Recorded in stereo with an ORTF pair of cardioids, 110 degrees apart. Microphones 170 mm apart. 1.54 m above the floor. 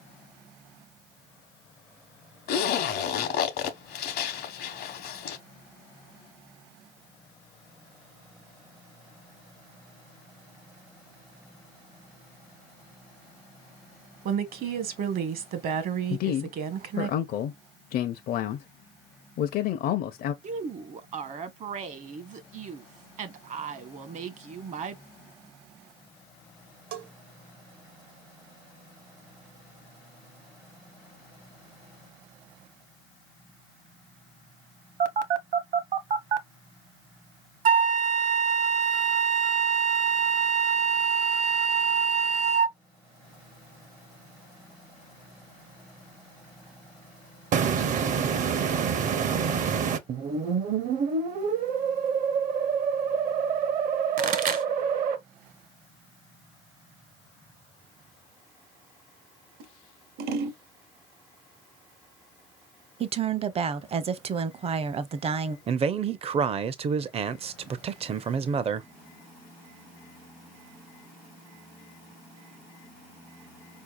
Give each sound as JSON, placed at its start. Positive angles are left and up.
{"t": 2.5, "sound": "a zipper", "azimuth_deg": 70, "distance_m": 0.9}
{"t": 14.2, "sound": "a woman speaking", "azimuth_deg": -60, "distance_m": 1.2}
{"t": 16.1, "sound": "a man speaking", "azimuth_deg": 65, "distance_m": 0.6}
{"t": 20.4, "sound": "a woman speaking", "azimuth_deg": -45, "distance_m": 0.9}
{"t": 26.9, "sound": "a bell", "azimuth_deg": -70, "distance_m": 1.2}
{"t": 35.0, "sound": "a phone buzzing", "azimuth_deg": -50, "distance_m": 0.9}
{"t": 37.6, "sound": "a flute", "azimuth_deg": -50, "distance_m": 0.9}
{"t": 47.5, "sound": "a hiss", "azimuth_deg": -50, "distance_m": 0.7}
{"t": 50.1, "sound": "a whoosh", "azimuth_deg": -55, "distance_m": 0.8}
{"t": 54.2, "sound": "a pop", "azimuth_deg": -60, "distance_m": 1.3}
{"t": 59.6, "sound": "scissors", "azimuth_deg": -65, "distance_m": 0.8}
{"t": 63.0, "sound": "a woman speaking", "azimuth_deg": -35, "distance_m": 0.7}
{"t": 65.7, "sound": "a man speaking", "azimuth_deg": -35, "distance_m": 0.5}